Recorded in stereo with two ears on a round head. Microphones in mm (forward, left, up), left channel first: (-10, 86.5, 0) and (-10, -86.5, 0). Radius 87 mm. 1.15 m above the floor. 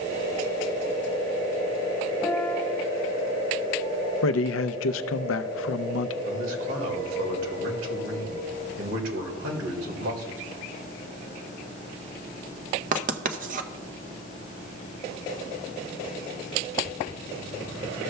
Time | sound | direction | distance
2.2 | a piano | 5° left (ahead or behind) | 2.5 m
4.2 | a man speaking | 70° left (ahead or behind) | 0.5 m
6.2 | a man speaking | 75° right (ahead or behind) | 2.0 m
12.9 | writing | 40° right (ahead or behind) | 0.6 m